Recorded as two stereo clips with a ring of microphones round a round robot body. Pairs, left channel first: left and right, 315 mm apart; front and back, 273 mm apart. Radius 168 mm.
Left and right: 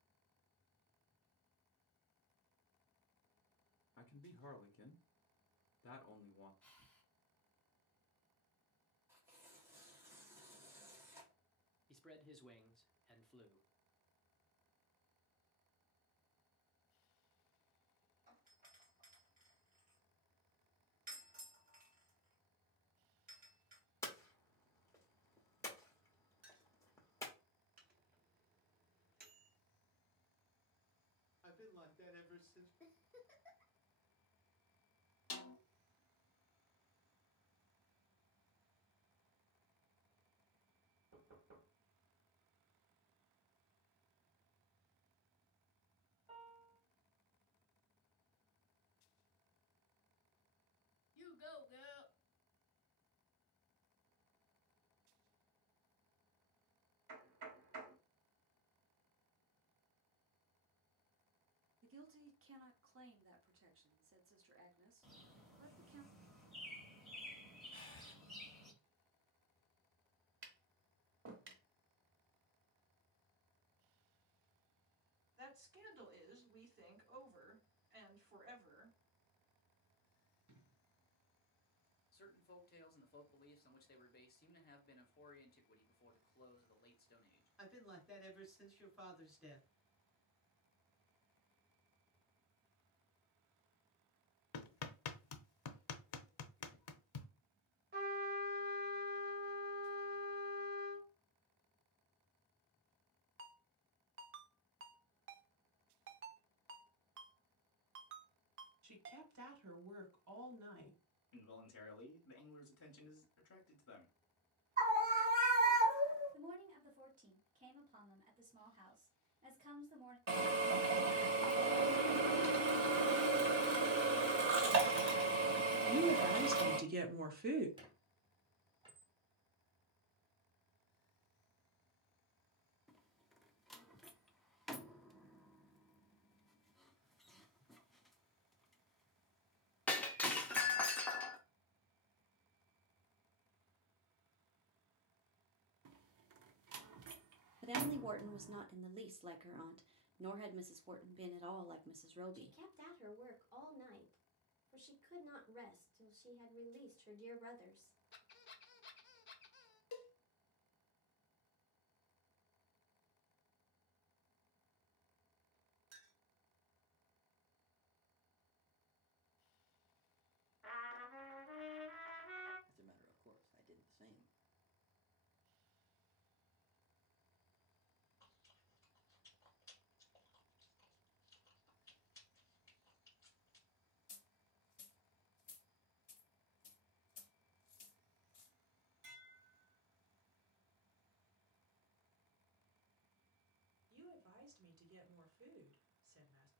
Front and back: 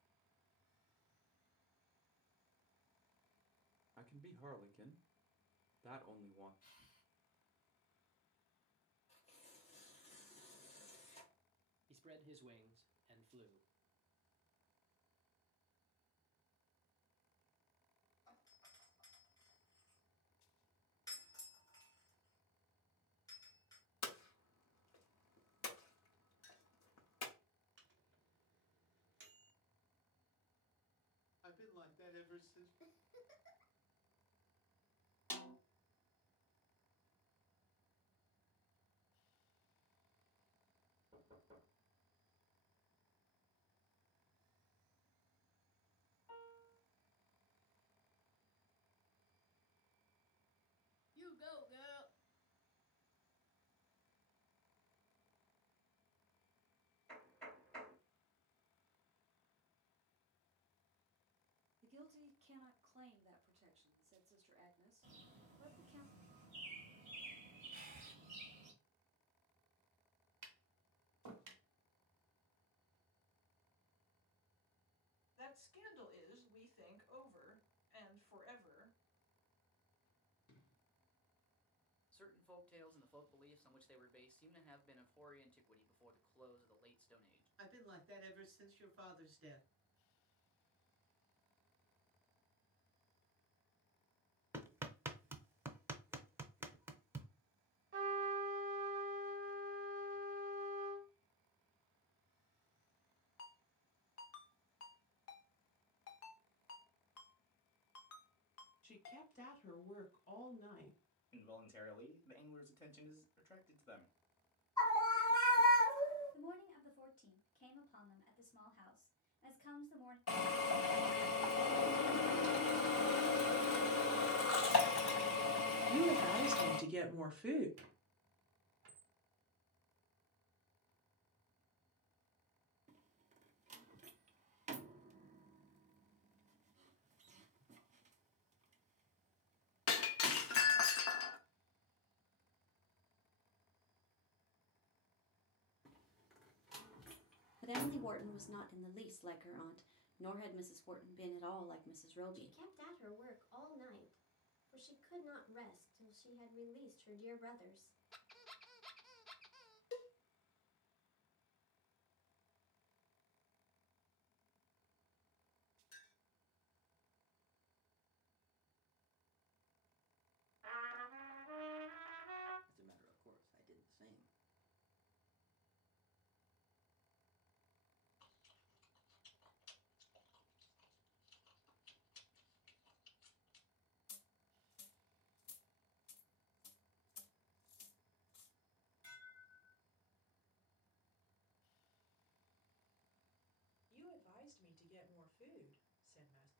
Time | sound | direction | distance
4.0 | a man speaking | 90° left | 0.8 m
6.6 | breathing | 10° left | 1.2 m
9.1 | tearing paper | 20° right | 1.3 m
11.9 | a man speaking | 175° left | 0.7 m
18.3 | a doorbell | 65° right | 1.8 m
24.0 | hammering | 10° left | 1.0 m
26.4 | a clink | 40° right | 1.3 m
27.8 | a microwave | 145° right | 1.0 m
31.4 | a man speaking | 5° left | 1.2 m
32.8 | a giggle | 5° left | 1.4 m
35.3 | a snare drum | 80° left | 1.3 m
41.1 | knocking | 110° right | 1.6 m
46.3 | a piano | 15° right | 1.7 m
51.2 | a child speaking | 75° left | 1.1 m
57.1 | knocking | 85° right | 1.9 m
61.8 | a woman speaking | 120° right | 1.0 m
65.0 | a bird | straight behind | 1.4 m
67.7 | breathing | 150° left | 1.4 m
70.4 | tapping | 145° right | 1.1 m
75.4 | a woman speaking | 35° right | 2.0 m
80.5 | an explosion | 15° right | 1.8 m
82.1 | a man speaking | 80° left | 1.0 m
87.6 | a man speaking | 175° right | 1.8 m
94.5 | hammering | 100° left | 0.6 m
97.9 | a trumpet | 135° right | 1.4 m
103.4 | a ringtone | 40° right | 0.5 m
108.8 | a woman speaking | 60° right | 1.7 m
111.3 | a man speaking | 75° left | 1.2 m
114.8 | a scream | 60° right | 1.2 m
116.3 | a woman speaking | 40° right | 1.4 m
120.3 | a drill | 40° right | 1.5 m
125.9 | a woman speaking | 95° right | 0.9 m
127.8 | a squeak | 165° right | 1.2 m
132.9 | a door slam | straight behind | 0.5 m
139.9 | breaking glass | 5° left | 0.6 m
145.8 | a door slam | 90° right | 0.7 m
147.6 | a woman speaking | 40° right | 0.7 m
152.3 | a woman speaking | 15° right | 1.8 m
158.1 | a squeak | 90° left | 0.7 m
159.9 | a cowbell | 50° left | 0.7 m
165.9 | a clink | 55° right | 1.5 m
170.6 | a trumpet | straight behind | 1.1 m
172.7 | a man speaking | 145° right | 0.8 m
178.2 | chewing | 10° left | 1.2 m
184.1 | a dropped coin | 25° left | 0.9 m
189.0 | dishes clattering | 85° right | 1.7 m
193.9 | a woman speaking | 55° right | 1.7 m